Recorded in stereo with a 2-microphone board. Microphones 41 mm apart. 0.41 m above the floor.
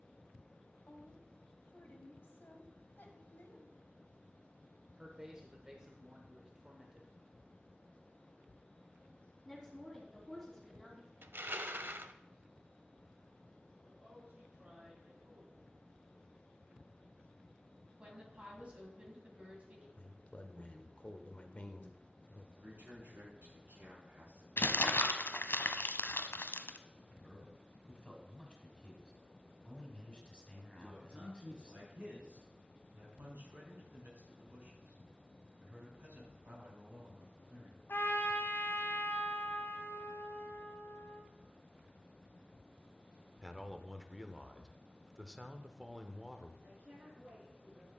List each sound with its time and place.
0.9 s a woman speaking: 65° left (ahead or behind), 1.8 m
5.0 s a man speaking: 20° right (ahead or behind), 1.0 m
9.4 s a woman speaking: 5° left (ahead or behind), 3.5 m
11.2 s crushing: 65° right (ahead or behind), 0.5 m
13.8 s a man speaking: 35° right (ahead or behind), 5 m
18.0 s a woman speaking: 30° right (ahead or behind), 3 m
20.0 s a man speaking: 35° left (ahead or behind), 1.0 m
22.6 s a man speaking: 60° right (ahead or behind), 4.5 m
24.6 s crumpling: 75° left (ahead or behind), 0.6 m
27.1 s a man speaking: 25° left (ahead or behind), 3 m
30.8 s a man speaking: 40° right (ahead or behind), 4 m
32.9 s a man speaking: 60° right (ahead or behind), 3 m
37.9 s a trumpet: 70° left (ahead or behind), 1.0 m
43.4 s a man speaking: 10° right (ahead or behind), 0.8 m
46.6 s a woman speaking: 40° right (ahead or behind), 5 m